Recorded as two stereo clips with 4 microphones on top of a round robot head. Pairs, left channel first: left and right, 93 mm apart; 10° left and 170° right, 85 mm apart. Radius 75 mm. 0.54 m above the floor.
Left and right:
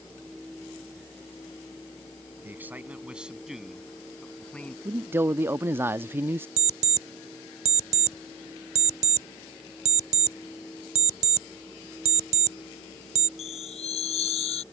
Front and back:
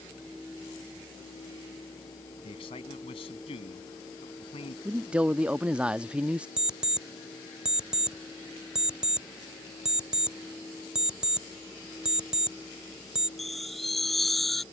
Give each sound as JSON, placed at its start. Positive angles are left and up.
{"t": 2.4, "sound": "a man speaking", "azimuth_deg": -20}
{"t": 4.8, "sound": "a man speaking", "azimuth_deg": -110}
{"t": 6.6, "sound": "an alarm clock", "azimuth_deg": -90}
{"t": 13.4, "sound": "a chime", "azimuth_deg": 100}